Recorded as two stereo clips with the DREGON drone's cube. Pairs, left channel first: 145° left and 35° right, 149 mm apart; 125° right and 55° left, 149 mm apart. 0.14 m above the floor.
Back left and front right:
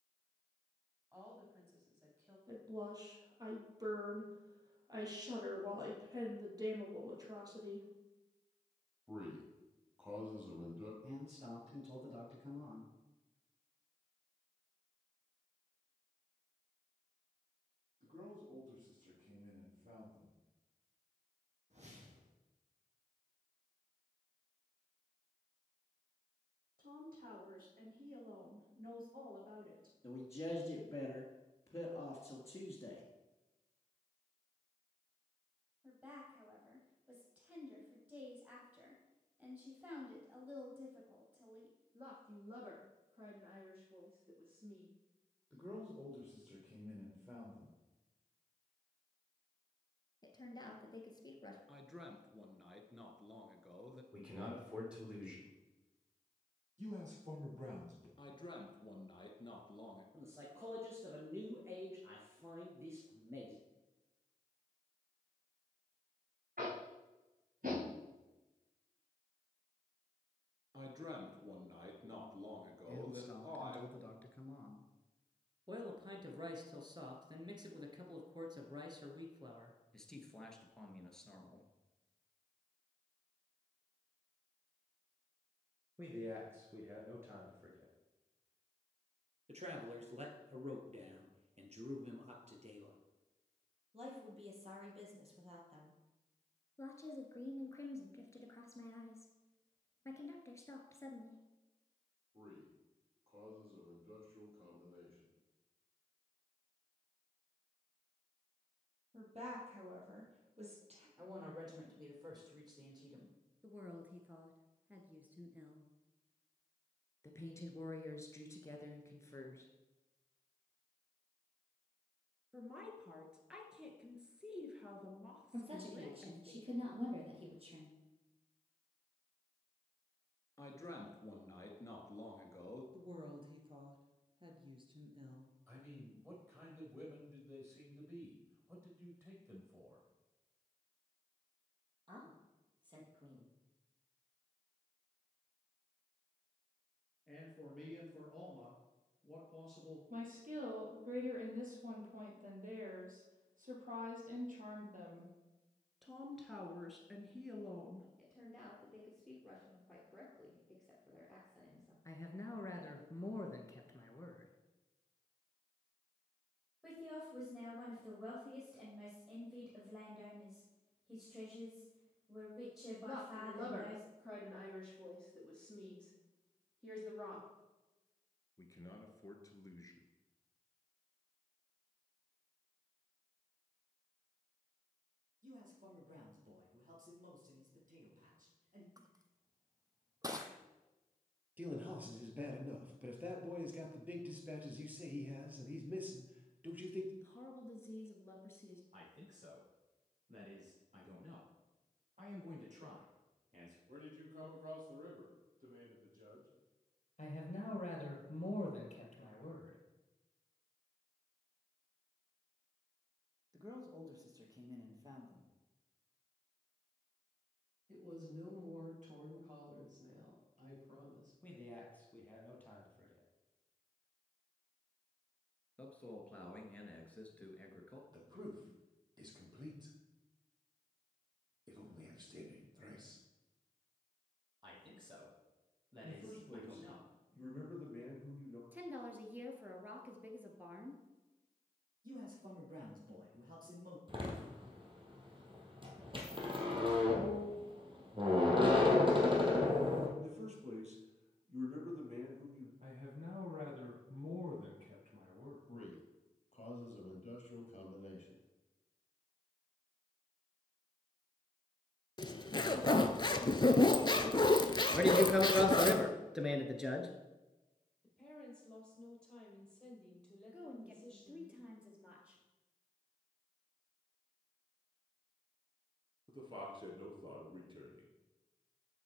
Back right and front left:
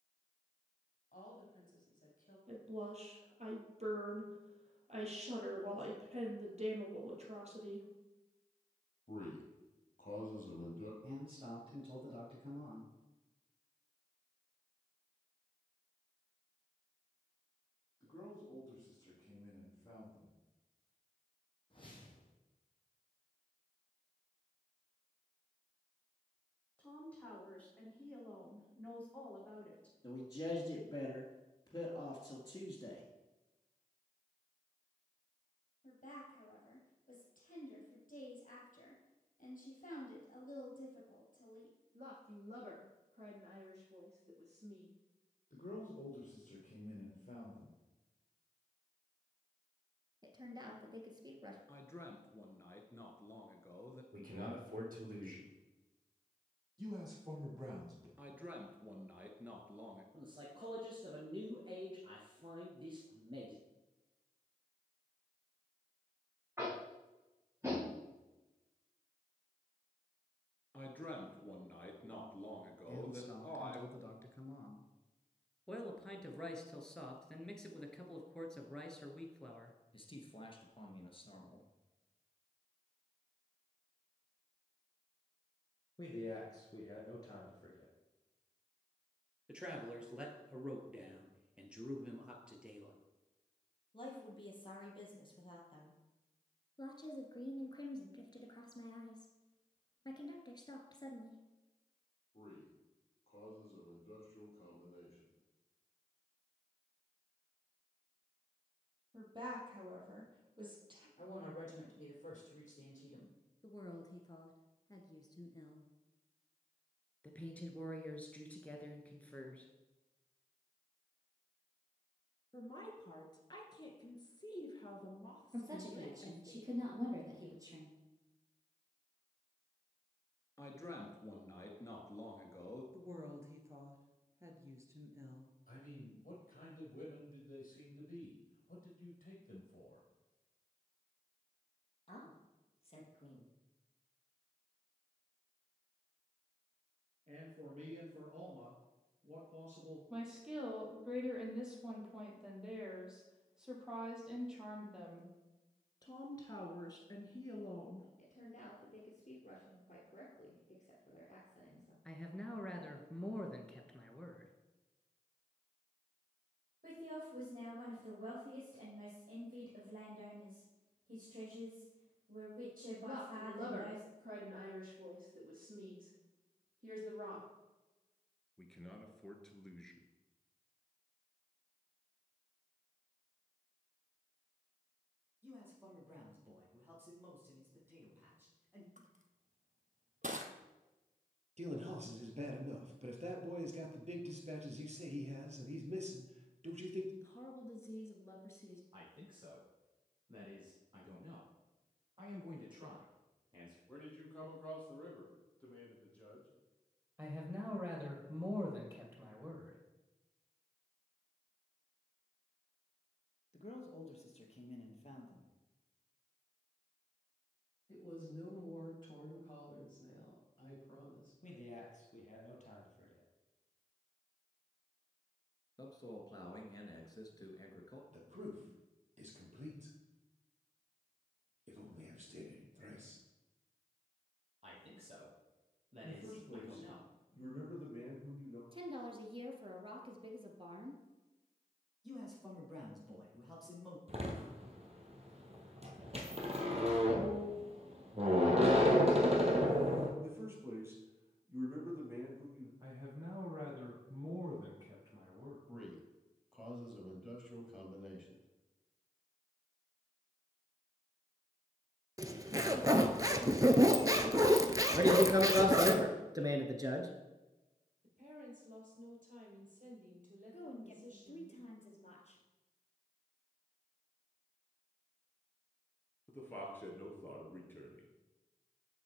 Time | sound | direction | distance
1.1 | a woman speaking | 105° right | 4 m
2.5 | a woman speaking | 25° left | 2.5 m
9.1 | a man speaking | 115° right | 3 m
11.0 | a man speaking | 5° left | 4.5 m
18.0 | a man speaking | 55° right | 5 m
21.7 | a whoosh | 70° right | 2 m
26.8 | a woman speaking | 45° right | 4.5 m
30.0 | a man speaking | 165° right | 1.5 m
35.8 | a woman speaking | 110° right | 3 m
41.9 | a woman speaking | 15° left | 4.5 m
45.5 | a man speaking | 120° right | 2 m
50.2 | a woman speaking | 100° left | 1.6 m
51.7 | a man speaking | 120° right | 1.1 m
54.1 | a man speaking | 50° left | 3.5 m
56.8 | a man speaking | 5° right | 4.5 m
58.2 | a man speaking | 125° left | 1.3 m
60.1 | a man speaking | 25° left | 1.4 m
66.6 | tapping | 15° right | 3.5 m
70.7 | a man speaking | 55° right | 1.6 m
72.9 | a man speaking | 160° right | 1.1 m
75.7 | a man speaking | 45° right | 1.3 m
79.9 | a man speaking | 130° right | 1.2 m
86.0 | a man speaking | 95° right | 1.6 m
89.5 | a man speaking | 25° right | 1.7 m
93.9 | a woman speaking | 75° right | 2.5 m
96.8 | a woman speaking | 160° right | 1.3 m
102.3 | a man speaking | 80° right | 4.5 m
109.1 | a woman speaking | straight ahead | 3 m
111.2 | a woman speaking | 95° right | 4.5 m
113.6 | a woman speaking | 100° right | 1.2 m
117.2 | a woman speaking | 170° left | 1.2 m
122.5 | a woman speaking | 110° right | 1.4 m
125.5 | a woman speaking | 5° right | 2.0 m
130.6 | a man speaking | 170° right | 1.4 m
132.9 | a woman speaking | 5° right | 1.4 m
135.7 | a man speaking | 105° right | 3 m
142.1 | a woman speaking | 85° right | 3 m
147.3 | a man speaking | 60° left | 2.5 m
150.1 | a woman speaking | 30° right | 3 m
156.0 | a woman speaking | 125° right | 1.2 m
158.2 | a woman speaking | 125° right | 1.9 m
162.1 | a man speaking | 160° left | 1.2 m
166.8 | a woman speaking | 50° left | 3.5 m
173.0 | a woman speaking | 45° left | 3 m
178.6 | a man speaking | 155° left | 1.1 m
185.4 | a man speaking | 20° right | 4 m
189.0 | crushing | 30° left | 0.8 m
191.6 | a man speaking | 40° left | 1.7 m
197.2 | a woman speaking | 165° right | 1.5 m
198.9 | a man speaking | straight ahead | 4.5 m
203.9 | a man speaking | 45° right | 3.5 m
207.2 | a man speaking | 125° left | 2.5 m
213.5 | a man speaking | 95° right | 1.9 m
217.9 | a woman speaking | 65° right | 5 m
221.4 | a man speaking | 135° right | 2 m
225.8 | a man speaking | 145° right | 1.4 m
228.1 | a man speaking | 25° left | 3 m
234.6 | a man speaking | 20° left | 3.5 m
236.0 | a man speaking | 140° right | 2.0 m
238.7 | a woman speaking | 35° left | 1.4 m
242.0 | a man speaking | 35° right | 4.5 m
244.1 | a door slam | 15° left | 1.7 m
250.2 | a man speaking | 15° right | 2.5 m
252.8 | a man speaking | 10° right | 5 m
255.7 | a man speaking | 140° left | 2 m
262.2 | a zipper | 110° left | 0.6 m
264.9 | a man speaking | 45° left | 1.2 m
268.0 | a woman speaking | 65° left | 3 m
270.5 | a woman speaking | 115° right | 2 m
276.3 | a man speaking | 55° right | 2 m